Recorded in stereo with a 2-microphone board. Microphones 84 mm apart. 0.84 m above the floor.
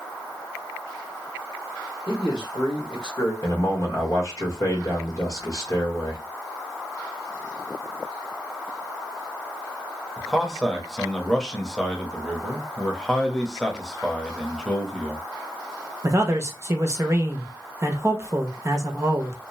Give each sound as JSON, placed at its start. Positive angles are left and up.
{"t": 2.1, "sound": "a man speaking", "side_deg": 65, "distance_m": 1.5}
{"t": 3.4, "sound": "a man speaking", "side_deg": 40, "distance_m": 1.2}
{"t": 10.2, "sound": "a man speaking", "side_deg": 5, "distance_m": 0.9}
{"t": 16.0, "sound": "a man speaking", "side_deg": -35, "distance_m": 0.6}